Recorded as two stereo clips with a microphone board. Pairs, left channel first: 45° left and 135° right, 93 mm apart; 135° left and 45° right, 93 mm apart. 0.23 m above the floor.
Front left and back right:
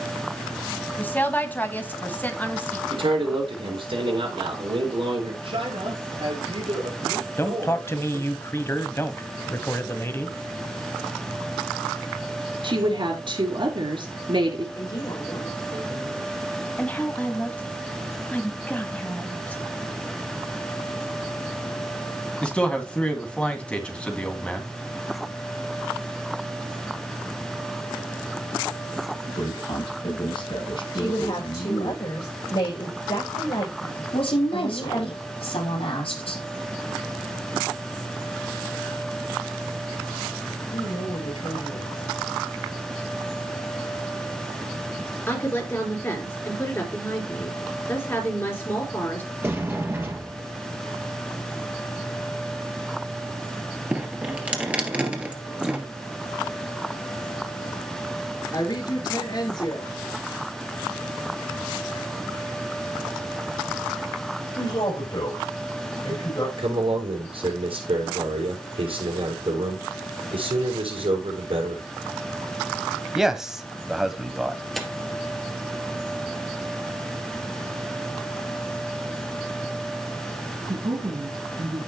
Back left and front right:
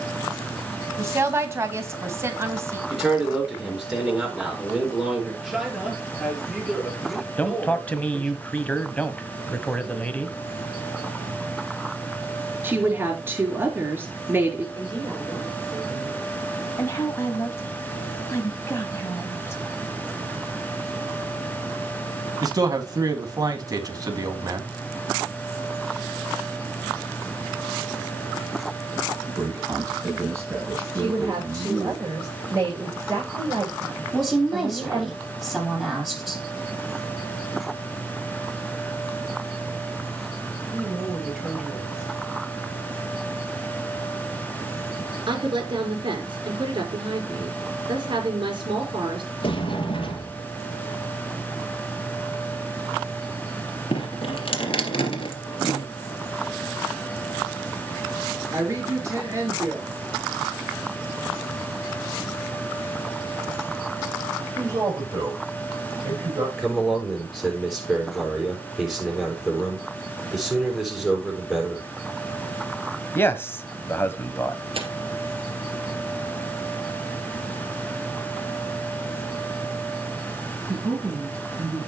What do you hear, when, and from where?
1.0 s a woman speaking: 10° right, 1.7 m
2.9 s a man speaking: 130° right, 4.5 m
5.4 s a man speaking: 135° right, 4.5 m
7.4 s a man speaking: 75° left, 1.2 m
12.6 s a woman speaking: 110° right, 3.5 m
14.8 s a woman speaking: straight ahead, 7 m
16.8 s a woman speaking: 105° left, 1.1 m
22.4 s a man speaking: 25° right, 2 m
29.3 s a man speaking: 15° left, 8.5 m
30.9 s a woman speaking: 15° left, 9 m
34.1 s a woman speaking: 40° left, 6 m
40.7 s a woman speaking: 40° left, 7.5 m
45.3 s a woman speaking: 20° right, 4.5 m
49.4 s a sliding door: 160° left, 2.5 m
53.9 s dripping: 150° left, 2 m
58.5 s a woman speaking: 5° left, 4 m
64.6 s a man speaking: straight ahead, 7.5 m
66.6 s a man speaking: 135° right, 6.5 m
73.2 s a man speaking: 145° left, 1.2 m
74.7 s tearing paper: 45° right, 1.9 m
80.7 s a woman speaking: 100° right, 3.5 m